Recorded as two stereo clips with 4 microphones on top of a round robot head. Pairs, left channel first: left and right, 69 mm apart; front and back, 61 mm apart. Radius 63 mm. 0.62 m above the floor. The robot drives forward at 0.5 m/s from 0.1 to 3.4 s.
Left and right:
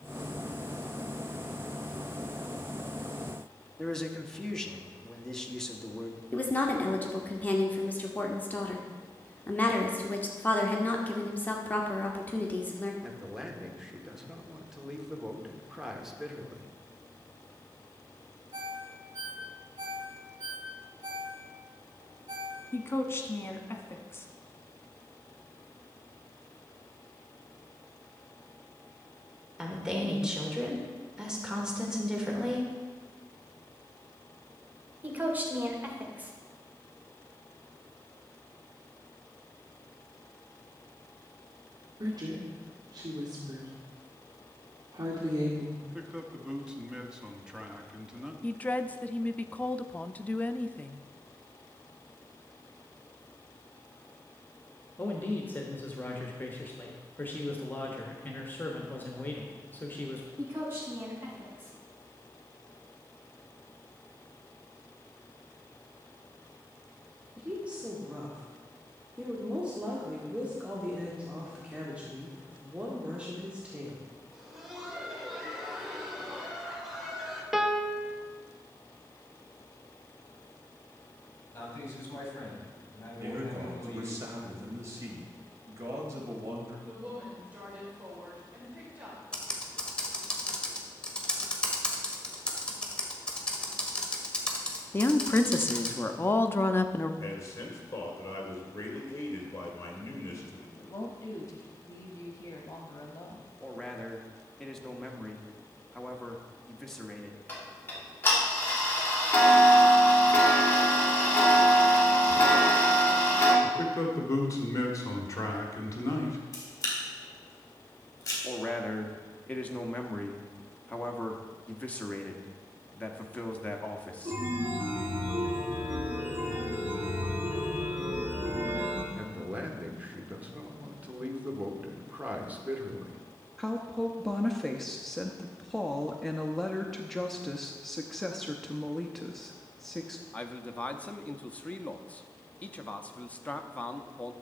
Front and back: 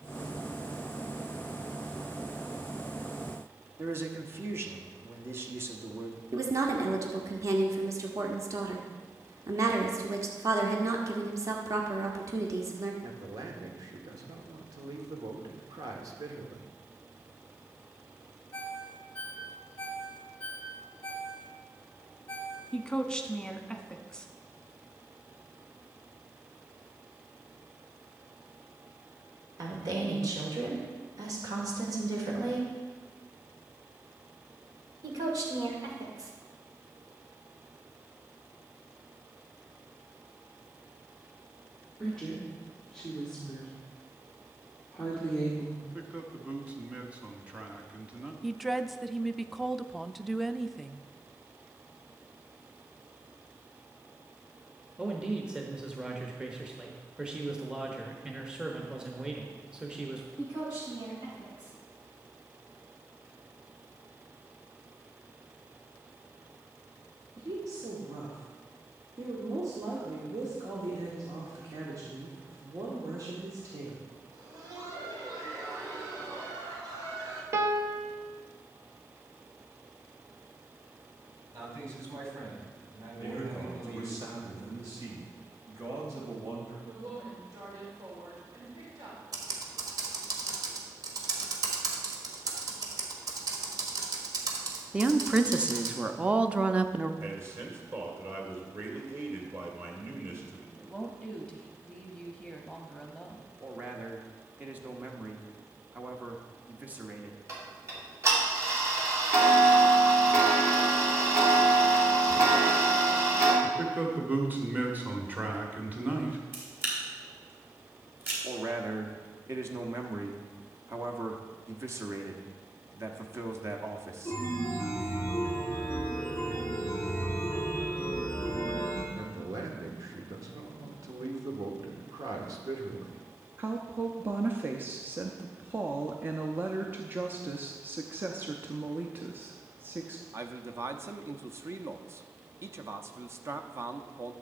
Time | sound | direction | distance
3.8 | a man speaking | 170° left | 1.2 m
6.3 | a woman speaking | 155° left | 1.2 m
13.0 | a man speaking | 170° right | 1.4 m
18.5 | a ringtone | 55° right | 1.6 m
22.7 | a woman speaking | 70° left | 1.1 m
29.6 | a woman speaking | 170° right | 2 m
35.0 | a woman speaking | 155° right | 2 m
42.0 | a woman speaking | 85° right | 1.9 m
45.8 | a man speaking | 155° right | 1.2 m
48.4 | a woman speaking | 90° left | 0.6 m
55.0 | a man speaking | 115° left | 1.2 m
60.4 | a woman speaking | 150° right | 4.5 m
67.4 | a woman speaking | 160° right | 1.8 m
74.3 | laughter | 175° right | 3 m
77.5 | a piano | 175° right | 0.8 m
81.5 | a man speaking | 140° left | 3.5 m
83.2 | a man speaking | 135° right | 3 m
86.9 | a woman speaking | 155° right | 3 m
89.3 | typing on a keyboard | 165° left | 1.6 m
94.9 | a woman speaking | 120° left | 0.7 m
97.2 | a man speaking | 135° left | 2.5 m
100.8 | a woman speaking | 95° left | 1.2 m
103.6 | a man speaking | 165° left | 1.3 m
107.5 | ticking | 145° left | 2.5 m
113.6 | a man speaking | 125° left | 1.6 m
116.5 | a camera shutter | 125° left | 3.5 m
118.4 | a man speaking | 155° left | 1.3 m
124.2 | a chime | 50° right | 1.8 m
129.2 | a man speaking | 155° right | 1.5 m
133.6 | a woman speaking | 175° left | 0.8 m
140.3 | a man speaking | 155° left | 0.8 m